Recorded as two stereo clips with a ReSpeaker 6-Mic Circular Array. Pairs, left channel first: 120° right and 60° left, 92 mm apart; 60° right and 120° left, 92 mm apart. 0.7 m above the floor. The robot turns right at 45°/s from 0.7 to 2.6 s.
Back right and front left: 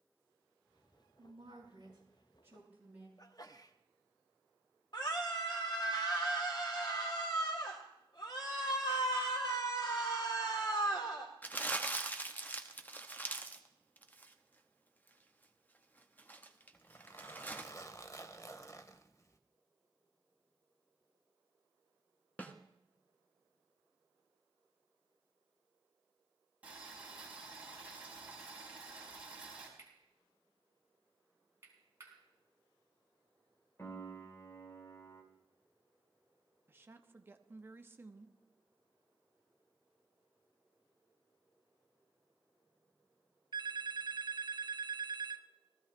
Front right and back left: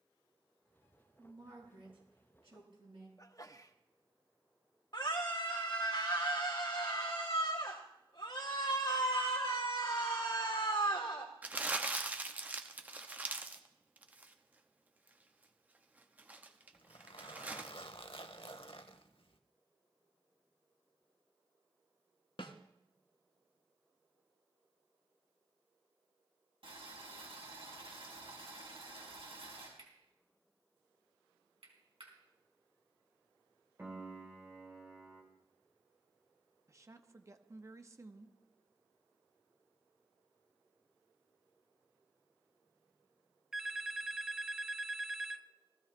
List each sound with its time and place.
1.2 s a woman speaking: 65° left, 7 m; by 3.1 s 130° left, 7 m
3.2 s a sneeze: 95° right, 1.0 m
4.9 s a scream: 95° right, 2 m
11.4 s crumpling: straight behind, 1.0 m
16.7 s a zipper: 65° right, 0.9 m
22.4 s a snare drum: 50° right, 1.3 m
26.6 s boiling: 135° left, 5 m
29.8 s cutlery clinking: 120° left, 4 m
33.8 s a piano: straight behind, 3 m
36.7 s a woman speaking: 105° left, 1.0 m
43.5 s a phone ringing: 35° left, 0.8 m